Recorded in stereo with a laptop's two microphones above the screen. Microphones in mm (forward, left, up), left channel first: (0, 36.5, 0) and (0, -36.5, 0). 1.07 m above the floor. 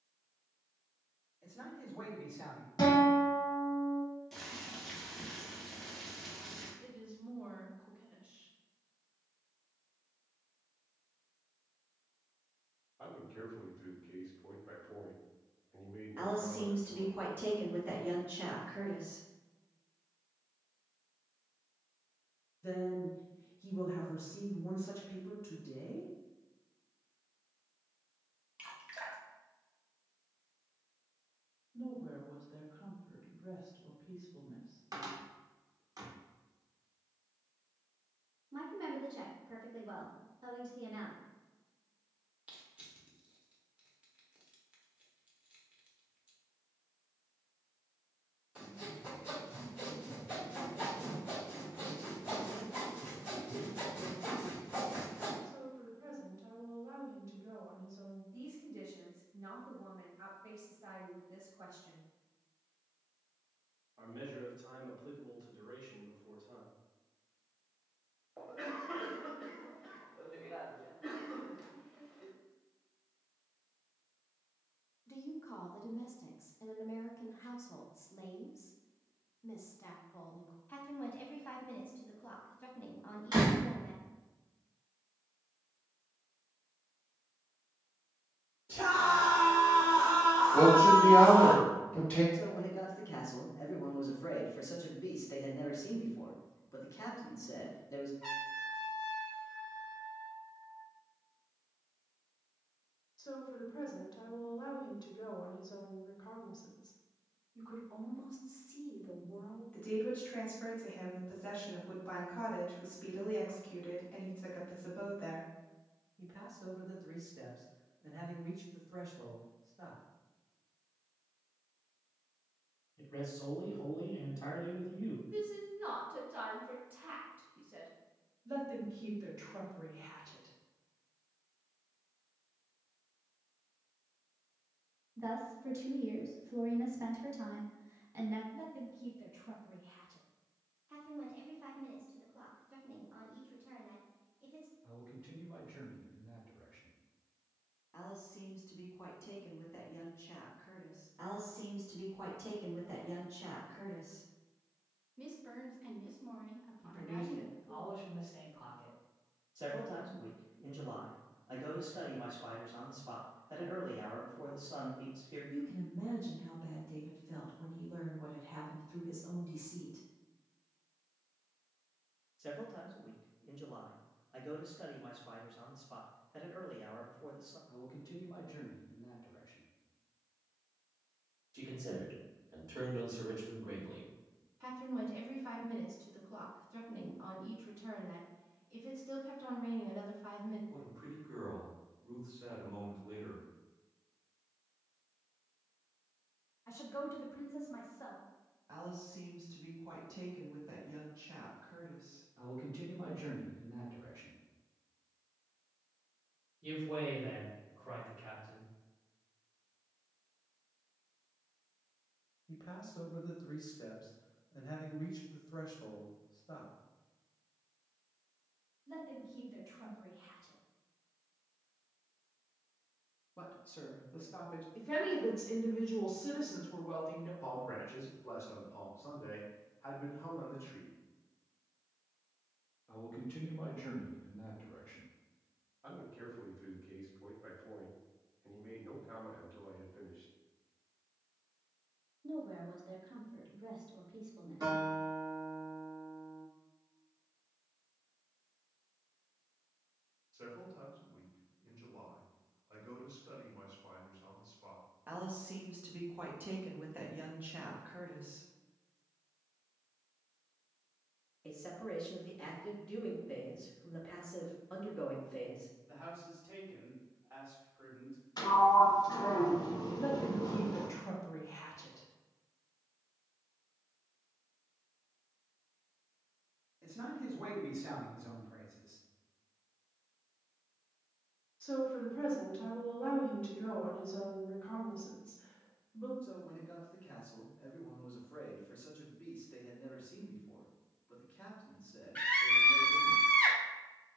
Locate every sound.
1.4 s a man speaking: 15° right (ahead or behind), 1.8 m
2.8 s a guitar: 70° left (ahead or behind), 1.1 m
4.3 s boiling: centre (ahead or behind), 0.7 m
6.8 s a woman speaking: 15° right (ahead or behind), 0.8 m
13.0 s a man speaking: 15° right (ahead or behind), 1.6 m
16.2 s a woman speaking: 30° right (ahead or behind), 1.1 m
22.6 s a woman speaking: 35° left (ahead or behind), 0.6 m
28.6 s dripping: 15° right (ahead or behind), 0.5 m
31.7 s a woman speaking: 40° right (ahead or behind), 1.9 m
34.9 s a cupboard door: 60° right (ahead or behind), 0.6 m
38.5 s a woman speaking: 75° right (ahead or behind), 1.4 m
42.5 s crushing: 20° right (ahead or behind), 0.7 m
48.5 s sawing: 20° right (ahead or behind), 1.8 m
55.4 s a woman speaking: 50° right (ahead or behind), 1.0 m
58.3 s a woman speaking: 65° right (ahead or behind), 1.7 m
64.0 s a man speaking: 70° right (ahead or behind), 1.1 m
68.4 s a cough: 5° right (ahead or behind), 0.8 m
75.1 s a woman speaking: 40° left (ahead or behind), 0.5 m
80.7 s a woman speaking: 25° left (ahead or behind), 0.7 m
83.3 s a door slam: 65° right (ahead or behind), 1.4 m
88.7 s a scream: 30° right (ahead or behind), 1.7 m
90.5 s a woman speaking: 20° left (ahead or behind), 1.8 m
92.3 s a man speaking: 50° left (ahead or behind), 0.7 m
98.2 s a trumpet: centre (ahead or behind), 1.3 m
103.2 s a woman speaking: 70° left (ahead or behind), 0.7 m
107.5 s a woman speaking: 60° right (ahead or behind), 1.4 m
109.7 s a woman speaking: 20° left (ahead or behind), 1.1 m
116.2 s a man speaking: 50° right (ahead or behind), 0.9 m
123.0 s a man speaking: 55° left (ahead or behind), 1.2 m
125.3 s a woman speaking: 25° right (ahead or behind), 0.5 m
128.4 s a woman speaking: 55° right (ahead or behind), 1.3 m
135.2 s a woman speaking: 45° right (ahead or behind), 1.0 m
138.5 s a woman speaking: 50° right (ahead or behind), 1.2 m
140.9 s a woman speaking: 25° right (ahead or behind), 0.8 m
144.8 s a man speaking: 30° right (ahead or behind), 1.7 m
147.9 s a woman speaking: 45° left (ahead or behind), 0.9 m
151.2 s a woman speaking: 40° right (ahead or behind), 1.9 m
155.2 s a woman speaking: 15° right (ahead or behind), 0.6 m
156.8 s a man speaking: 10° right (ahead or behind), 1.4 m
159.6 s a man speaking: 75° right (ahead or behind), 2.0 m
165.5 s a woman speaking: 50° right (ahead or behind), 1.2 m
172.4 s a man speaking: 10° right (ahead or behind), 1.0 m
177.7 s a man speaking: 65° left (ahead or behind), 0.7 m
181.5 s a man speaking: 60° right (ahead or behind), 1.7 m
184.6 s a woman speaking: 45° right (ahead or behind), 1.7 m
190.7 s a man speaking: 70° right (ahead or behind), 1.4 m
196.7 s a woman speaking: 40° left (ahead or behind), 0.7 m
198.7 s a woman speaking: 65° right (ahead or behind), 1.6 m
202.4 s a man speaking: 75° right (ahead or behind), 1.1 m
206.6 s a man speaking: 15° right (ahead or behind), 1.2 m
212.5 s a man speaking: 70° left (ahead or behind), 0.8 m
218.9 s a woman speaking: 60° right (ahead or behind), 1.6 m
223.4 s a man speaking: 20° left (ahead or behind), 0.7 m
224.8 s a woman speaking: 5° left (ahead or behind), 0.9 m
227.4 s a man speaking: 40° left (ahead or behind), 1.0 m
232.9 s a man speaking: 20° left (ahead or behind), 0.7 m
235.8 s a man speaking: 45° right (ahead or behind), 1.4 m
242.2 s a woman speaking: 75° right (ahead or behind), 0.7 m
244.6 s a guitar: 65° right (ahead or behind), 1.4 m
250.3 s a man speaking: 65° right (ahead or behind), 1.8 m
255.1 s a woman speaking: 25° right (ahead or behind), 0.6 m
261.4 s a man speaking: 15° left (ahead or behind), 0.9 m
265.9 s a man speaking: 35° right (ahead or behind), 1.3 m
268.4 s a sliding door: 65° left (ahead or behind), 0.5 m
270.0 s a woman speaking: 45° left (ahead or behind), 0.9 m
276.8 s a man speaking: 40° right (ahead or behind), 1.2 m
281.6 s a woman speaking: 15° left (ahead or behind), 0.9 m
286.2 s a man speaking: 20° left (ahead or behind), 1.0 m
292.1 s a scream: 25° left (ahead or behind), 0.6 m